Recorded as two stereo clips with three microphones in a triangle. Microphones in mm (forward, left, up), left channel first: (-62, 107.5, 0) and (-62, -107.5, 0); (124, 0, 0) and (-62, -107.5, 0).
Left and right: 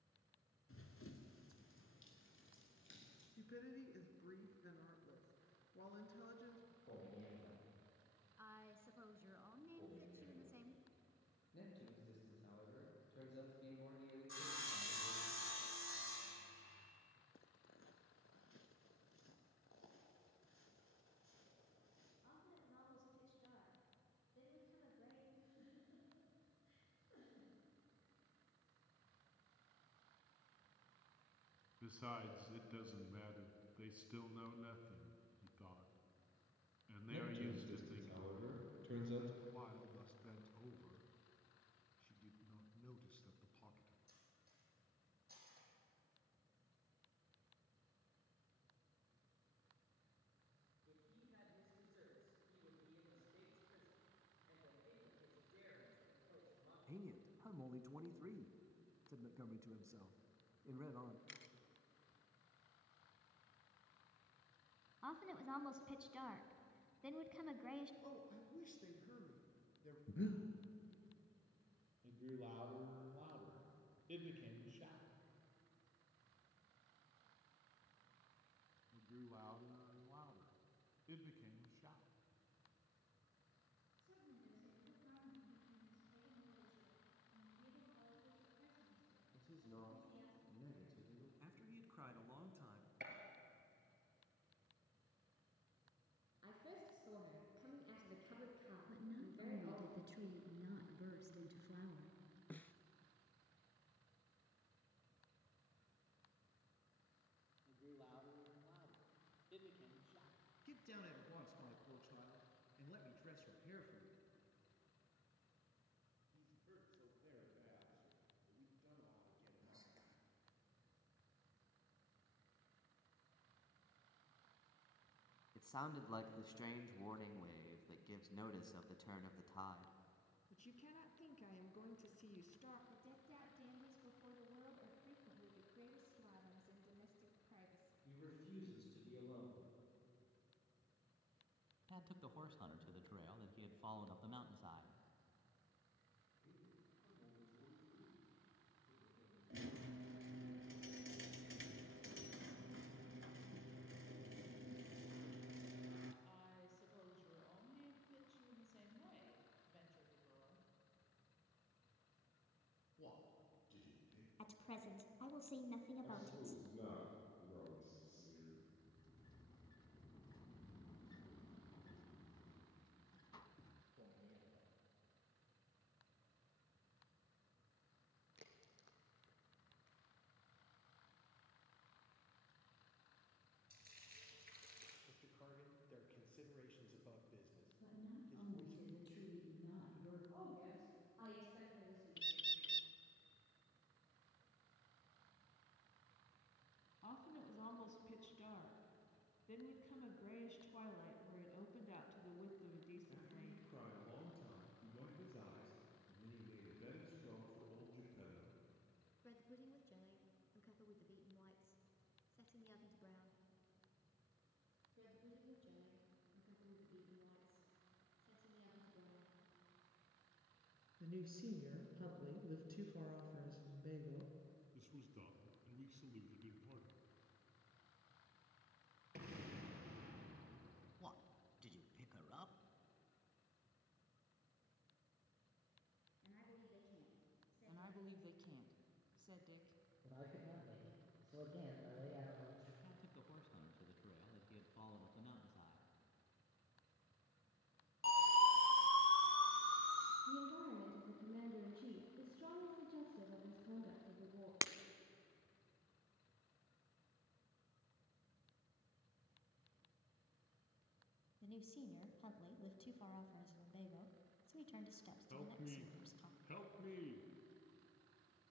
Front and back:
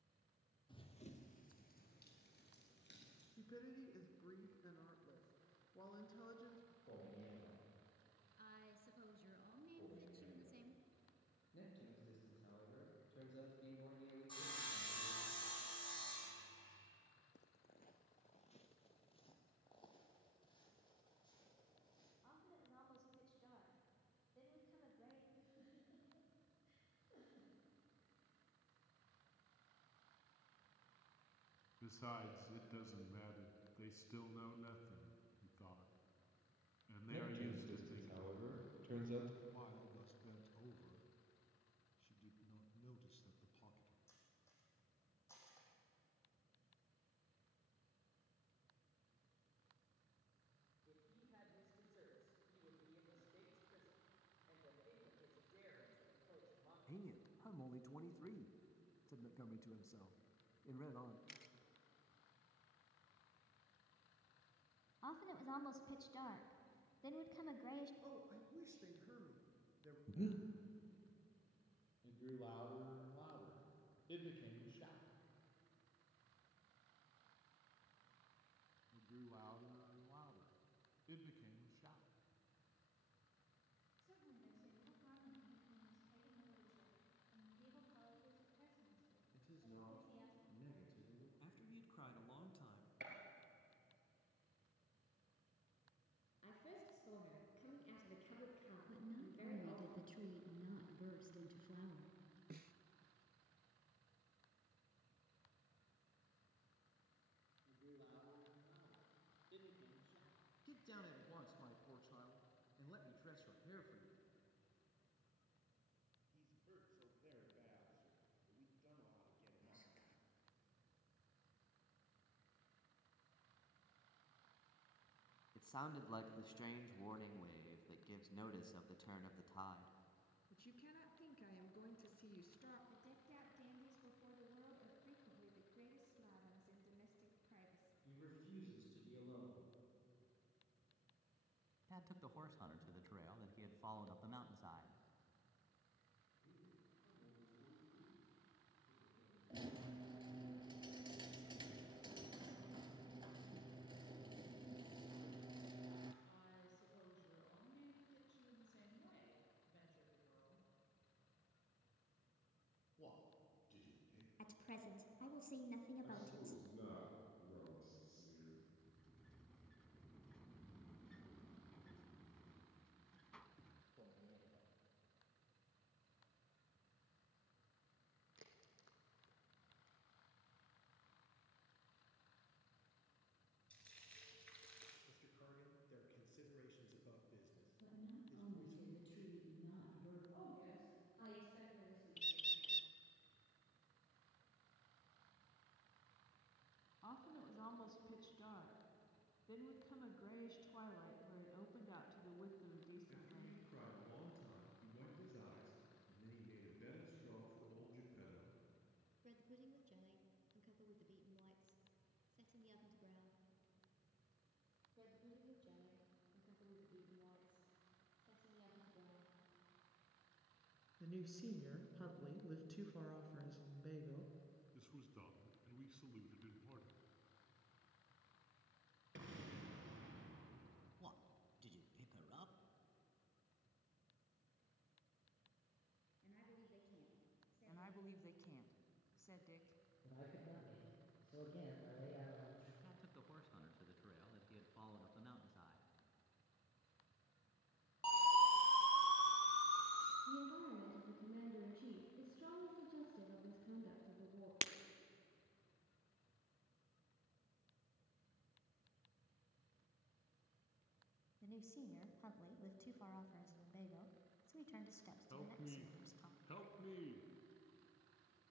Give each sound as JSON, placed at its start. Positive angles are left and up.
{"t": 0.7, "sound": "running footsteps", "azimuth_deg": 100, "distance_m": 2.0}
{"t": 3.4, "sound": "a woman speaking", "azimuth_deg": 95, "distance_m": 2.0}
{"t": 6.8, "sound": "a man speaking", "azimuth_deg": 65, "distance_m": 8.5}
{"t": 8.4, "sound": "a woman speaking", "azimuth_deg": -165, "distance_m": 1.5}
{"t": 9.7, "sound": "a man speaking", "azimuth_deg": -20, "distance_m": 8.5}
{"t": 11.5, "sound": "a man speaking", "azimuth_deg": 55, "distance_m": 6.5}
{"t": 14.3, "sound": "sawing", "azimuth_deg": 95, "distance_m": 5.0}
{"t": 17.4, "sound": "footsteps", "azimuth_deg": 50, "distance_m": 0.5}
{"t": 22.2, "sound": "a woman speaking", "azimuth_deg": 115, "distance_m": 7.0}
{"t": 25.3, "sound": "a giggle", "azimuth_deg": 80, "distance_m": 8.0}
{"t": 31.8, "sound": "a man speaking", "azimuth_deg": -20, "distance_m": 1.4}
{"t": 37.1, "sound": "a man speaking", "azimuth_deg": -105, "distance_m": 4.5}
{"t": 39.5, "sound": "a man speaking", "azimuth_deg": 10, "distance_m": 1.6}
{"t": 44.1, "sound": "cutlery clinking", "azimuth_deg": -50, "distance_m": 4.0}
{"t": 50.9, "sound": "a woman speaking", "azimuth_deg": -75, "distance_m": 9.0}
{"t": 56.9, "sound": "a man speaking", "azimuth_deg": -30, "distance_m": 1.1}
{"t": 61.3, "sound": "a camera shutter", "azimuth_deg": 70, "distance_m": 0.8}
{"t": 65.0, "sound": "a woman speaking", "azimuth_deg": -10, "distance_m": 1.0}
{"t": 68.0, "sound": "a man speaking", "azimuth_deg": 135, "distance_m": 2.0}
{"t": 70.1, "sound": "breathing", "azimuth_deg": 85, "distance_m": 2.0}
{"t": 72.0, "sound": "a man speaking", "azimuth_deg": -40, "distance_m": 4.0}
{"t": 78.9, "sound": "a man speaking", "azimuth_deg": -125, "distance_m": 1.0}
{"t": 84.0, "sound": "a woman speaking", "azimuth_deg": -60, "distance_m": 8.5}
{"t": 89.3, "sound": "a man speaking", "azimuth_deg": 25, "distance_m": 2.0}
{"t": 91.4, "sound": "a man speaking", "azimuth_deg": -20, "distance_m": 1.9}
{"t": 93.0, "sound": "a gunshot", "azimuth_deg": -120, "distance_m": 3.5}
{"t": 96.4, "sound": "a woman speaking", "azimuth_deg": -25, "distance_m": 2.5}
{"t": 98.9, "sound": "a woman speaking", "azimuth_deg": -110, "distance_m": 2.0}
{"t": 102.5, "sound": "a snare drum", "azimuth_deg": 170, "distance_m": 0.6}
{"t": 107.7, "sound": "a man speaking", "azimuth_deg": -175, "distance_m": 3.5}
{"t": 110.7, "sound": "a man speaking", "azimuth_deg": 90, "distance_m": 1.6}
{"t": 116.3, "sound": "a man speaking", "azimuth_deg": -100, "distance_m": 4.5}
{"t": 119.6, "sound": "whispering", "azimuth_deg": -20, "distance_m": 2.5}
{"t": 125.5, "sound": "a man speaking", "azimuth_deg": 55, "distance_m": 1.1}
{"t": 130.5, "sound": "a woman speaking", "azimuth_deg": 50, "distance_m": 1.5}
{"t": 132.9, "sound": "a woman speaking", "azimuth_deg": -125, "distance_m": 1.6}
{"t": 138.0, "sound": "a man speaking", "azimuth_deg": 50, "distance_m": 7.0}
{"t": 141.9, "sound": "a man speaking", "azimuth_deg": -100, "distance_m": 1.1}
{"t": 146.4, "sound": "a man speaking", "azimuth_deg": 50, "distance_m": 8.5}
{"t": 149.5, "sound": "a squeak", "azimuth_deg": -80, "distance_m": 1.0}
{"t": 156.2, "sound": "a woman speaking", "azimuth_deg": 0, "distance_m": 4.5}
{"t": 163.0, "sound": "a man speaking", "azimuth_deg": 85, "distance_m": 6.0}
{"t": 164.4, "sound": "a woman speaking", "azimuth_deg": 45, "distance_m": 1.6}
{"t": 166.0, "sound": "a man speaking", "azimuth_deg": 35, "distance_m": 5.0}
{"t": 168.8, "sound": "a sliding door", "azimuth_deg": 110, "distance_m": 0.7}
{"t": 173.9, "sound": "a man speaking", "azimuth_deg": -80, "distance_m": 3.5}
{"t": 178.4, "sound": "a crack", "azimuth_deg": -125, "distance_m": 2.0}
{"t": 183.7, "sound": "frying", "azimuth_deg": -55, "distance_m": 3.0}
{"t": 185.1, "sound": "a man speaking", "azimuth_deg": 5, "distance_m": 3.5}
{"t": 187.8, "sound": "a woman speaking", "azimuth_deg": 55, "distance_m": 5.0}
{"t": 190.3, "sound": "a woman speaking", "azimuth_deg": -15, "distance_m": 8.5}
{"t": 192.2, "sound": "a bird", "azimuth_deg": 80, "distance_m": 0.6}
{"t": 197.0, "sound": "a woman speaking", "azimuth_deg": 85, "distance_m": 1.8}
{"t": 203.1, "sound": "a man speaking", "azimuth_deg": 30, "distance_m": 4.0}
{"t": 209.2, "sound": "a woman speaking", "azimuth_deg": 165, "distance_m": 2.5}
{"t": 215.0, "sound": "a woman speaking", "azimuth_deg": -80, "distance_m": 5.0}
{"t": 221.0, "sound": "a woman speaking", "azimuth_deg": -60, "distance_m": 2.0}
{"t": 224.7, "sound": "a man speaking", "azimuth_deg": -65, "distance_m": 2.0}
{"t": 229.2, "sound": "an explosion", "azimuth_deg": -130, "distance_m": 3.5}
{"t": 231.0, "sound": "a man speaking", "azimuth_deg": -170, "distance_m": 1.3}
{"t": 236.2, "sound": "a woman speaking", "azimuth_deg": 70, "distance_m": 3.0}
{"t": 237.7, "sound": "a woman speaking", "azimuth_deg": -40, "distance_m": 1.2}
{"t": 240.0, "sound": "a man speaking", "azimuth_deg": -20, "distance_m": 4.0}
{"t": 242.8, "sound": "a man speaking", "azimuth_deg": 120, "distance_m": 1.4}
{"t": 248.0, "sound": "a siren", "azimuth_deg": 95, "distance_m": 6.0}
{"t": 250.3, "sound": "a woman speaking", "azimuth_deg": -120, "distance_m": 2.0}
{"t": 254.6, "sound": "breaking glass", "azimuth_deg": -155, "distance_m": 0.6}
{"t": 261.4, "sound": "a woman speaking", "azimuth_deg": 95, "distance_m": 1.4}
{"t": 265.3, "sound": "a man speaking", "azimuth_deg": 75, "distance_m": 1.8}